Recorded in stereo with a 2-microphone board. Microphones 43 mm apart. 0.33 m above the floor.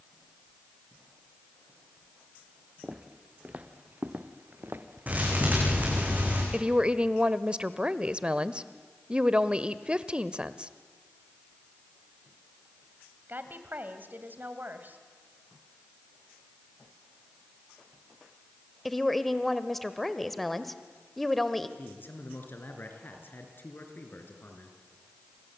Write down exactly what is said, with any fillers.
If you were eating one of Mister Brayley's melons, you would only eat fifteen cents. God be praised, it is no worse. If you were eating one of Mister Brayley's melons, you would only eat... Some of the most elaborate hats had two or three birds upon them.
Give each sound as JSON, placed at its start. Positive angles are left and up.
{"t": 2.8, "sound": "footsteps", "side_deg": -20, "distance_m": 1.9}
{"t": 5.1, "sound": "a thud", "side_deg": -40, "distance_m": 9.0}
{"t": 6.5, "sound": "a woman speaking", "side_deg": -25, "distance_m": 0.9}
{"t": 13.3, "sound": "a woman speaking", "side_deg": -50, "distance_m": 2.0}
{"t": 18.9, "sound": "a woman speaking", "side_deg": 0, "distance_m": 1.2}
{"t": 21.8, "sound": "a man speaking", "side_deg": 55, "distance_m": 4.0}